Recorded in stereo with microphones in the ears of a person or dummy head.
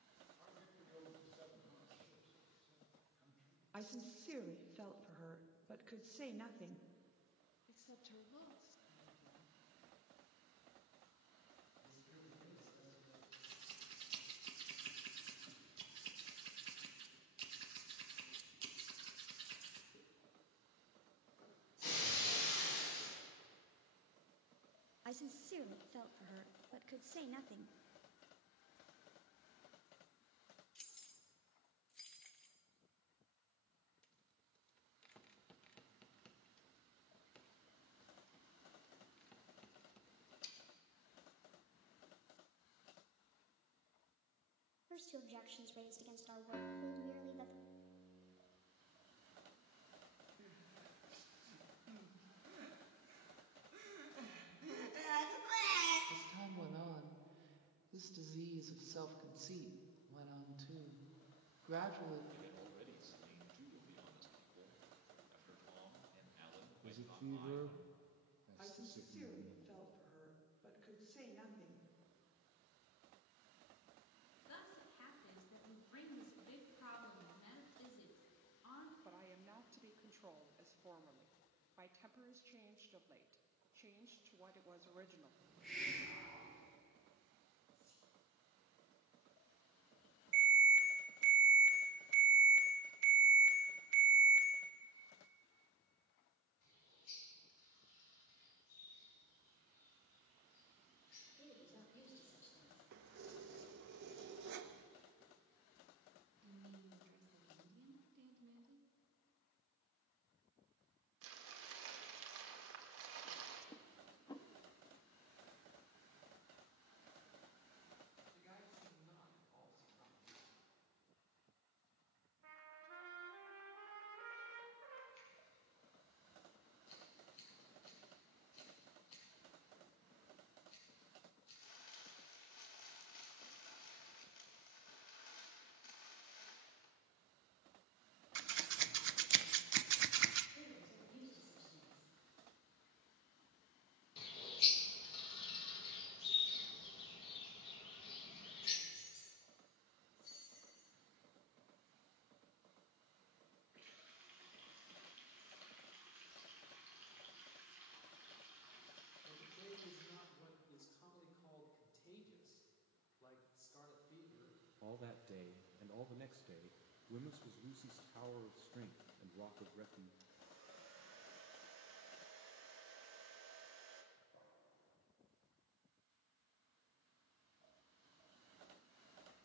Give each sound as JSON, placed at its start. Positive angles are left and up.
{"t": 0.4, "sound": "a man speaking", "side_deg": 0, "distance_m": 5.0}
{"t": 3.7, "sound": "a woman speaking", "side_deg": -5, "distance_m": 1.0}
{"t": 7.7, "sound": "a woman speaking", "side_deg": 70, "distance_m": 1.3}
{"t": 11.8, "sound": "a man speaking", "side_deg": 90, "distance_m": 6.5}
{"t": 13.3, "sound": "scissors", "side_deg": -30, "distance_m": 1.3}
{"t": 19.9, "sound": "footsteps", "side_deg": 60, "distance_m": 4.5}
{"t": 21.8, "sound": "breaking glass", "side_deg": 50, "distance_m": 5.0}
{"t": 25.1, "sound": "a woman speaking", "side_deg": -65, "distance_m": 0.6}
{"t": 30.8, "sound": "keys jangling", "side_deg": 5, "distance_m": 0.5}
{"t": 34.0, "sound": "a rattle", "side_deg": 5, "distance_m": 0.7}
{"t": 40.4, "sound": "a snare drum", "side_deg": 50, "distance_m": 1.7}
{"t": 44.9, "sound": "a woman speaking", "side_deg": -30, "distance_m": 1.0}
{"t": 46.5, "sound": "a guitar", "side_deg": 15, "distance_m": 1.0}
{"t": 50.4, "sound": "crying", "side_deg": -50, "distance_m": 1.3}
{"t": 56.1, "sound": "a woman speaking", "side_deg": -65, "distance_m": 1.6}
{"t": 62.3, "sound": "a man speaking", "side_deg": -50, "distance_m": 2.5}
{"t": 66.8, "sound": "a man speaking", "side_deg": -75, "distance_m": 0.6}
{"t": 68.6, "sound": "a woman speaking", "side_deg": 0, "distance_m": 3.0}
{"t": 74.5, "sound": "a woman speaking", "side_deg": 85, "distance_m": 2.5}
{"t": 79.0, "sound": "a woman speaking", "side_deg": -10, "distance_m": 0.9}
{"t": 85.4, "sound": "a hiss", "side_deg": 0, "distance_m": 5.0}
{"t": 87.7, "sound": "whispering", "side_deg": -15, "distance_m": 3.5}
{"t": 90.3, "sound": "an alarm", "side_deg": -60, "distance_m": 2.5}
{"t": 96.6, "sound": "a bird", "side_deg": 80, "distance_m": 4.5}
{"t": 101.4, "sound": "a woman speaking", "side_deg": 15, "distance_m": 3.5}
{"t": 102.9, "sound": "keys jangling", "side_deg": -55, "distance_m": 0.8}
{"t": 106.4, "sound": "a woman speaking", "side_deg": -60, "distance_m": 2.5}
{"t": 111.2, "sound": "crumpling", "side_deg": -75, "distance_m": 1.7}
{"t": 113.7, "sound": "dishes clattering", "side_deg": 25, "distance_m": 0.8}
{"t": 118.3, "sound": "a woman speaking", "side_deg": 10, "distance_m": 4.5}
{"t": 119.8, "sound": "a crack", "side_deg": 0, "distance_m": 4.5}
{"t": 122.4, "sound": "a trumpet", "side_deg": -70, "distance_m": 2.0}
{"t": 125.2, "sound": "a finger snap", "side_deg": 45, "distance_m": 5.0}
{"t": 126.9, "sound": "scissors", "side_deg": 40, "distance_m": 5.0}
{"t": 131.6, "sound": "crumpling", "side_deg": 45, "distance_m": 1.5}
{"t": 138.3, "sound": "scissors", "side_deg": -60, "distance_m": 0.6}
{"t": 140.5, "sound": "a woman speaking", "side_deg": 60, "distance_m": 6.0}
{"t": 144.2, "sound": "a bird", "side_deg": 30, "distance_m": 1.7}
{"t": 148.9, "sound": "keys jangling", "side_deg": 50, "distance_m": 6.0}
{"t": 153.7, "sound": "a running tap", "side_deg": -10, "distance_m": 2.5}
{"t": 159.3, "sound": "a man speaking", "side_deg": 20, "distance_m": 2.5}
{"t": 164.8, "sound": "a man speaking", "side_deg": -50, "distance_m": 0.6}
{"t": 170.2, "sound": "a hair dryer", "side_deg": -70, "distance_m": 1.5}
{"t": 174.1, "sound": "a gunshot", "side_deg": 75, "distance_m": 6.5}